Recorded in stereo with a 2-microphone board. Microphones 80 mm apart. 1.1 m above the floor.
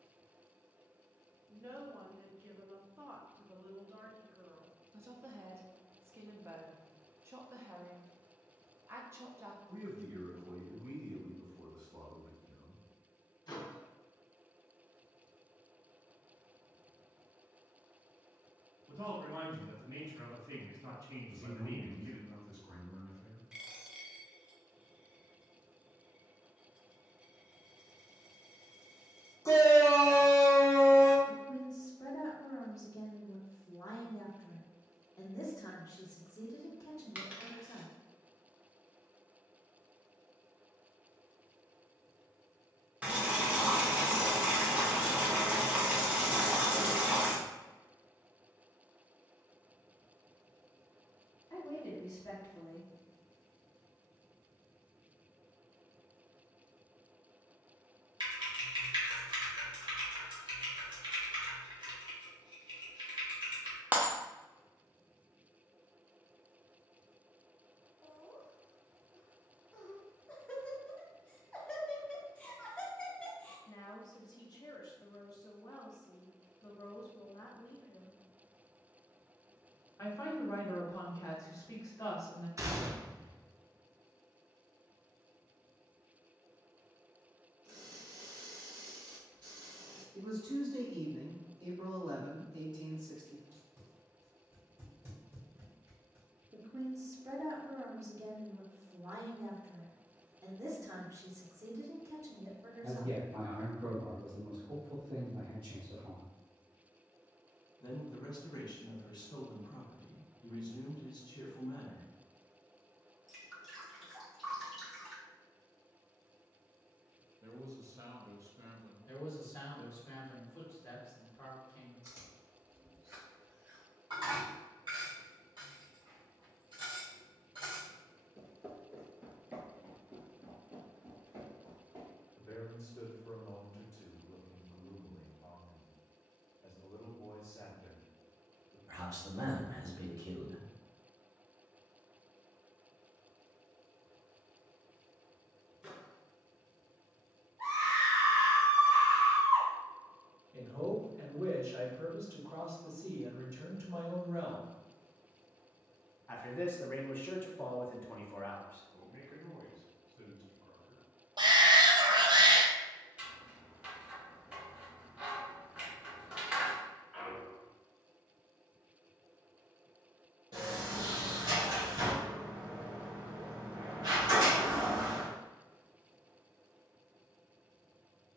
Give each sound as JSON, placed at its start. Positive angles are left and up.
{"t": 1.5, "sound": "a woman speaking", "side_deg": -25, "distance_m": 0.6}
{"t": 4.9, "sound": "a woman speaking", "side_deg": -35, "distance_m": 0.5}
{"t": 9.7, "sound": "a man speaking", "side_deg": -50, "distance_m": 1.6}
{"t": 13.5, "sound": "a microwave", "side_deg": 60, "distance_m": 0.9}
{"t": 18.9, "sound": "a man speaking", "side_deg": -50, "distance_m": 1.7}
{"t": 21.3, "sound": "a man speaking", "side_deg": -55, "distance_m": 1.7}
{"t": 23.5, "sound": "a dropped coin", "side_deg": -10, "distance_m": 0.5}
{"t": 29.4, "sound": "a shout", "side_deg": 35, "distance_m": 0.8}
{"t": 31.3, "sound": "a woman speaking", "side_deg": 45, "distance_m": 1.1}
{"t": 37.1, "sound": "a dropped coin", "side_deg": -15, "distance_m": 0.6}
{"t": 43.0, "sound": "boiling", "side_deg": -15, "distance_m": 0.8}
{"t": 51.5, "sound": "a woman speaking", "side_deg": 55, "distance_m": 1.5}
{"t": 58.2, "sound": "typing on a keyboard", "side_deg": -85, "distance_m": 1.2}
{"t": 63.9, "sound": "breaking glass", "side_deg": -20, "distance_m": 0.5}
{"t": 68.0, "sound": "laughter", "side_deg": 15, "distance_m": 1.0}
{"t": 73.7, "sound": "a woman speaking", "side_deg": 55, "distance_m": 0.6}
{"t": 80.0, "sound": "a woman speaking", "side_deg": 45, "distance_m": 0.9}
{"t": 82.6, "sound": "a gunshot", "side_deg": -40, "distance_m": 0.5}
{"t": 87.6, "sound": "crushing", "side_deg": -60, "distance_m": 2.0}
{"t": 90.1, "sound": "a man speaking", "side_deg": -70, "distance_m": 1.6}
{"t": 93.5, "sound": "tape being pulled", "side_deg": -30, "distance_m": 2.0}
{"t": 96.5, "sound": "a woman speaking", "side_deg": -40, "distance_m": 0.9}
{"t": 102.8, "sound": "a man speaking", "side_deg": -85, "distance_m": 1.2}
{"t": 107.8, "sound": "a man speaking", "side_deg": 60, "distance_m": 0.8}
{"t": 113.3, "sound": "dripping", "side_deg": -5, "distance_m": 1.5}
{"t": 117.4, "sound": "a man speaking", "side_deg": -40, "distance_m": 0.6}
{"t": 119.1, "sound": "a man speaking", "side_deg": 40, "distance_m": 1.3}
{"t": 122.0, "sound": "chewing", "side_deg": -40, "distance_m": 1.8}
{"t": 124.1, "sound": "dishes clattering", "side_deg": -80, "distance_m": 1.3}
{"t": 128.4, "sound": "footsteps", "side_deg": 0, "distance_m": 1.1}
{"t": 132.3, "sound": "a man speaking", "side_deg": 40, "distance_m": 1.1}
{"t": 138.9, "sound": "a man speaking", "side_deg": -50, "distance_m": 1.0}
{"t": 145.8, "sound": "a microwave", "side_deg": -15, "distance_m": 0.7}
{"t": 147.6, "sound": "a scream", "side_deg": -40, "distance_m": 1.1}
{"t": 150.5, "sound": "a man speaking", "side_deg": -35, "distance_m": 1.2}
{"t": 156.3, "sound": "a man speaking", "side_deg": 25, "distance_m": 0.7}
{"t": 158.9, "sound": "a man speaking", "side_deg": -70, "distance_m": 1.9}
{"t": 161.4, "sound": "a shout", "side_deg": -65, "distance_m": 0.5}
{"t": 163.2, "sound": "scissors", "side_deg": -15, "distance_m": 1.0}
{"t": 167.1, "sound": "a clunk", "side_deg": -5, "distance_m": 0.9}
{"t": 170.5, "sound": "a sliding door", "side_deg": -70, "distance_m": 1.9}